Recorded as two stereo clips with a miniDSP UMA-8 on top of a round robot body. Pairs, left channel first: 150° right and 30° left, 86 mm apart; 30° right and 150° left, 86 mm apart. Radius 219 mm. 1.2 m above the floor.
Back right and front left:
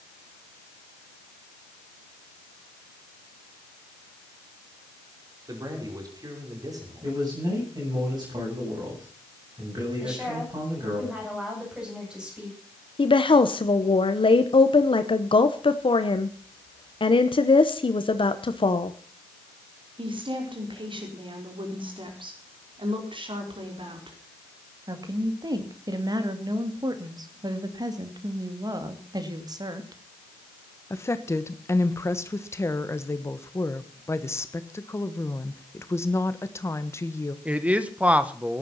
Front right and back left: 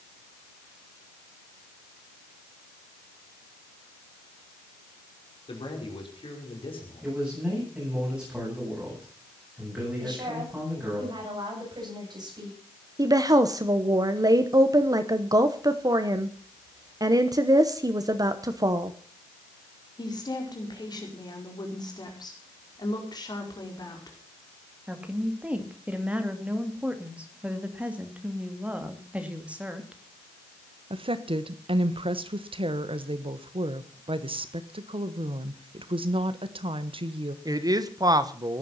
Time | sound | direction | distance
5.5 | a man speaking | 15° right | 5 m
7.0 | a man speaking | 75° left | 9 m
10.0 | a woman speaking | 110° left | 9 m
13.0 | a woman speaking | 165° right | 1.2 m
20.0 | a woman speaking | 10° left | 5 m
24.9 | a woman speaking | 75° left | 2.5 m
30.9 | a woman speaking | 150° left | 1.4 m
37.5 | a man speaking | 105° left | 1.4 m